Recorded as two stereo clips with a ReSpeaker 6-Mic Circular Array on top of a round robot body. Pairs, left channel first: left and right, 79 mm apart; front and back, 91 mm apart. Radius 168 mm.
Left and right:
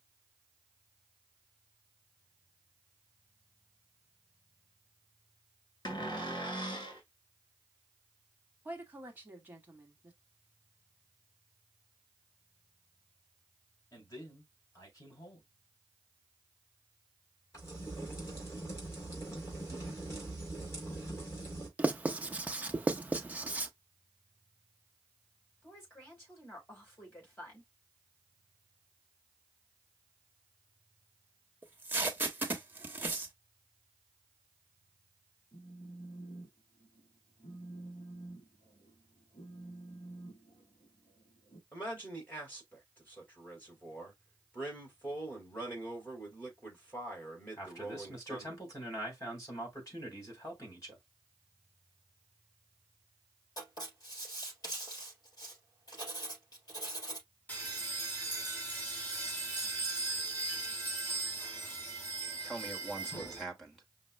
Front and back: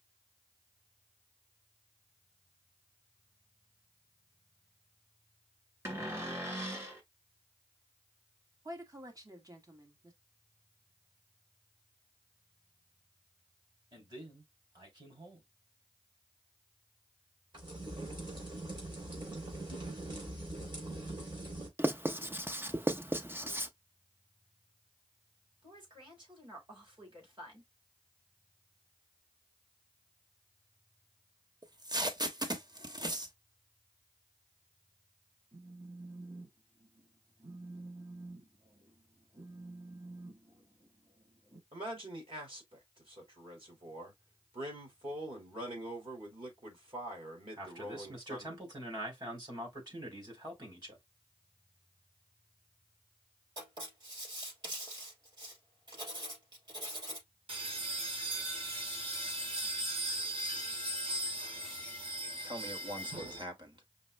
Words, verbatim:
Quite a collection of gentlemen. And then I came home. Boys' grandchildren are awfully good fun. Imagine the aspect of such a reservoir, brim full and running over with liquid fire amid the rolling thunder. After this, Mister Templeton and I found some opportunities of helping each other. Tell me at once what has happened.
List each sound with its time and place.
5.8 s a cupboard door: 120° left, 2 m
8.7 s a woman speaking: 150° right, 1.5 m
13.9 s a man speaking: 135° left, 2.5 m
17.5 s a crack: 145° left, 3 m
21.8 s writing: 140° right, 0.7 m
25.6 s a woman speaking: 150° left, 3.5 m
31.6 s tape being pulled: 150° right, 1.2 m
35.5 s a phone buzzing: 125° left, 0.6 m
41.7 s a man speaking: 155° left, 3.5 m
47.6 s a man speaking: 140° left, 3.5 m
53.6 s writing: 135° left, 4.5 m
57.5 s a bell: 160° left, 1.7 m
62.4 s a man speaking: 175° left, 1.6 m